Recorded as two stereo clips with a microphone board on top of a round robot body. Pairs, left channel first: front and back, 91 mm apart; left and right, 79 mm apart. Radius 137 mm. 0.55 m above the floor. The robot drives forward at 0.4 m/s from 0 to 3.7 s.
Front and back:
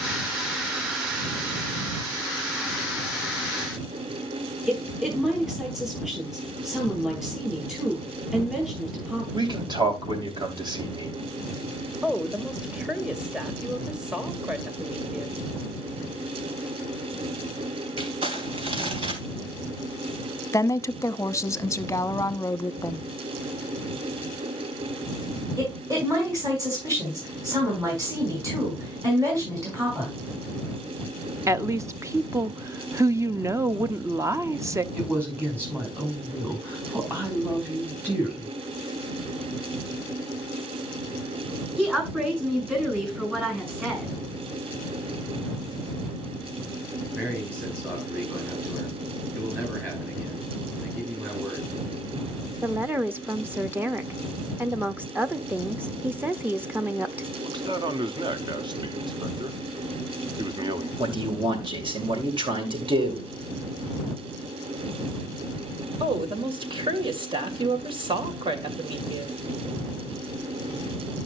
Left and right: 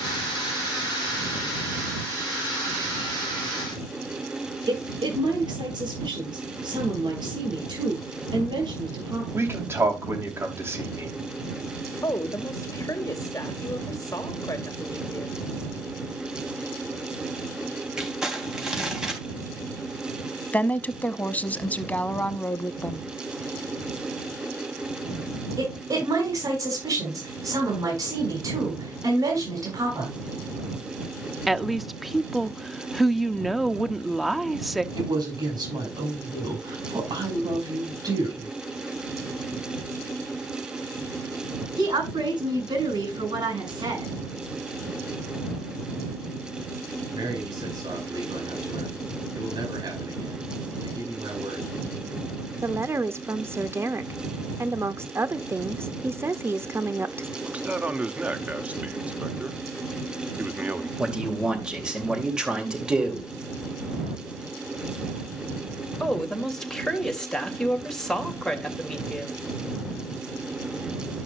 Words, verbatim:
It, it might excite suspicions. Someone might see me, too, and mention it to Papa. We can talk when you come to see me. Oh, the most curious statue of the saw, cried Epimetheus. Then they took their horses, and Sir Galeron rode with them. It, it might excite suspicions. Someone might see me, too, and mention it to Papa. At least people who you know wouldn't lie, say it was against my own will, for I love you dearly. He upbraids me bitterly for what I have said. Mary said softly, going up to him, it will never happen again. I give you my word. The letter is from Sir Derek, and amongst other things, he says he is coming up to... What's that on his neck? Asked the inspector. He was kneeling. What do you want, Jason? What are you trying to do? Oh, the most curious statue ever saw, cried Epimetheus.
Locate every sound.
4.7 s a woman speaking: 100° right, 7.5 m
9.3 s a man speaking: 150° right, 3.5 m
12.0 s a woman speaking: 105° left, 1.7 m
18.0 s crumpling: 175° right, 3.5 m
20.5 s a woman speaking: 30° left, 0.8 m
25.6 s a woman speaking: 130° right, 9.5 m
31.5 s a woman speaking: straight behind, 0.8 m
34.9 s a man speaking: 110° right, 7.5 m
41.8 s a woman speaking: 105° right, 8 m
47.1 s a man speaking: 115° right, 10 m
52.6 s a woman speaking: 125° right, 1.1 m
57.4 s a man speaking: 160° right, 1.4 m
61.0 s a man speaking: 170° right, 3 m
66.0 s a woman speaking: 170° left, 2.5 m